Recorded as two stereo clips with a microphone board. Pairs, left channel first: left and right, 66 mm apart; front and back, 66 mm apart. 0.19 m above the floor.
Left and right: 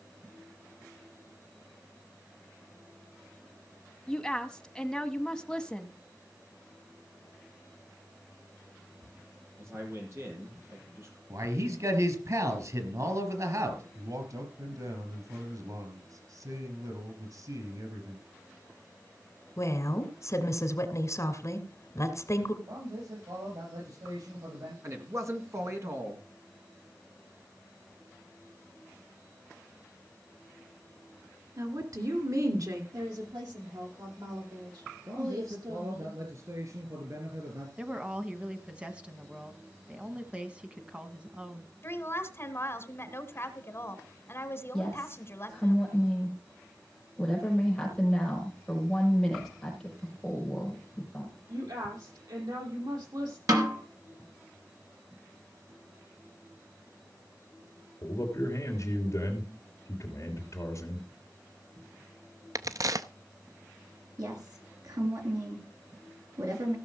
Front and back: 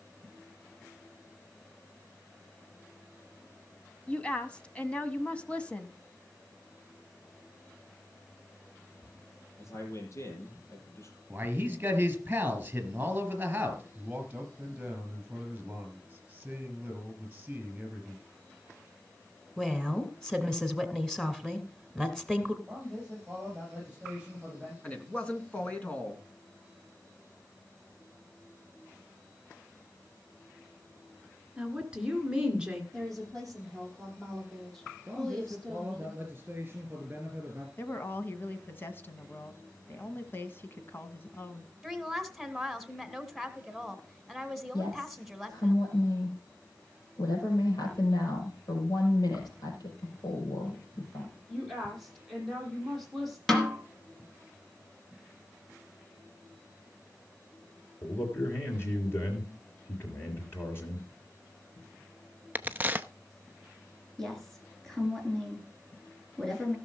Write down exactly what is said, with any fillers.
You asked, and now you must listen. As I went in, I could just... Why, he's got his pals hidden all over the house. He walked up and down in front of his lines, saying little but seeing everything. Well, said Missus Whitney softly, let's think... From this had followed that legislation for the benefit... And it wasn't folly at all. Now, what do you mean, Jake? There is a place in hell called Mallow Village. That legislation for the benefit of that. They were all he really possessed in the world. The only place he could call his own. During the last ten miles, we met no traffic at all, and I was the only yes, passenger left. Come what may, whatever may happen now, for one minute, I'd give the whole world, he thought. You asked, and now you must listen. Hold up your hands, you then, he commanded Tarzan. Yes, come what may, whatever may.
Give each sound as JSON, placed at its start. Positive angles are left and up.
{"t": 4.1, "sound": "a woman speaking", "azimuth_deg": 25, "distance_m": 1.1}
{"t": 9.6, "sound": "a man speaking", "azimuth_deg": -45, "distance_m": 5.0}
{"t": 11.3, "sound": "a man speaking", "azimuth_deg": -120, "distance_m": 3.0}
{"t": 13.9, "sound": "a man speaking", "azimuth_deg": -115, "distance_m": 4.0}
{"t": 19.6, "sound": "a woman speaking", "azimuth_deg": 80, "distance_m": 1.9}
{"t": 22.7, "sound": "a man speaking", "azimuth_deg": -105, "distance_m": 7.5}
{"t": 24.8, "sound": "a man speaking", "azimuth_deg": -65, "distance_m": 2.5}
{"t": 31.6, "sound": "a woman speaking", "azimuth_deg": -105, "distance_m": 2.5}
{"t": 32.9, "sound": "a woman speaking", "azimuth_deg": -90, "distance_m": 8.0}
{"t": 35.1, "sound": "a man speaking", "azimuth_deg": -125, "distance_m": 3.5}
{"t": 37.8, "sound": "a woman speaking", "azimuth_deg": -30, "distance_m": 1.3}
{"t": 41.8, "sound": "a woman speaking", "azimuth_deg": 90, "distance_m": 1.6}
{"t": 44.7, "sound": "a woman speaking", "azimuth_deg": 10, "distance_m": 5.0}
{"t": 51.5, "sound": "a woman speaking", "azimuth_deg": -95, "distance_m": 6.5}
{"t": 53.5, "sound": "a snare drum", "azimuth_deg": -80, "distance_m": 3.0}
{"t": 58.0, "sound": "a man speaking", "azimuth_deg": 45, "distance_m": 3.0}
{"t": 62.5, "sound": "a crack", "azimuth_deg": -115, "distance_m": 0.5}
{"t": 64.2, "sound": "a woman speaking", "azimuth_deg": -85, "distance_m": 3.5}